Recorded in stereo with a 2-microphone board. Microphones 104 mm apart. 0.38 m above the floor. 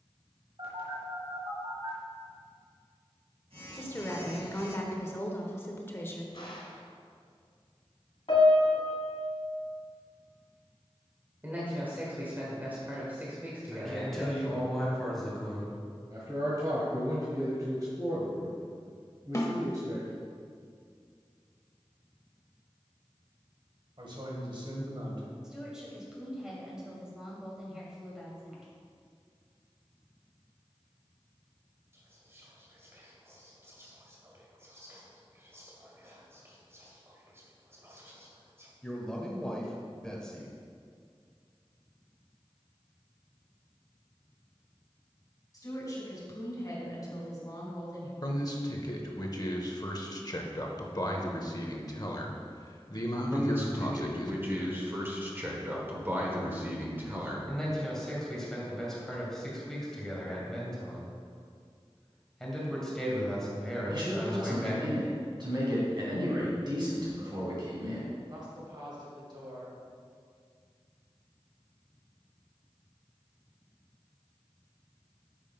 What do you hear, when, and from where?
0.6 s a phone buzzing: 70° right (ahead or behind), 2 m
3.8 s a woman speaking: 25° left (ahead or behind), 1.0 m
6.3 s a gunshot: 55° left (ahead or behind), 2 m
8.3 s a piano: 70° left (ahead or behind), 1.7 m
11.4 s a man speaking: 20° right (ahead or behind), 1.3 m
13.7 s a man speaking: 5° left (ahead or behind), 3 m
16.1 s a man speaking: 35° right (ahead or behind), 1.6 m
19.3 s a snare drum: 30° left (ahead or behind), 1.1 m
24.0 s a man speaking: 50° right (ahead or behind), 1.9 m
25.4 s a woman speaking: 5° right (ahead or behind), 2 m
31.9 s whispering: 25° right (ahead or behind), 1.9 m
38.8 s a man speaking: 5° left (ahead or behind), 1.6 m
45.5 s a woman speaking: 35° left (ahead or behind), 3 m
48.2 s a man speaking: 40° left (ahead or behind), 1.0 m
53.3 s a man speaking: 20° right (ahead or behind), 1.4 m
57.5 s a man speaking: 5° left (ahead or behind), 2 m
63.9 s a man speaking: 45° right (ahead or behind), 3 m
68.3 s a woman speaking: 45° right (ahead or behind), 2.5 m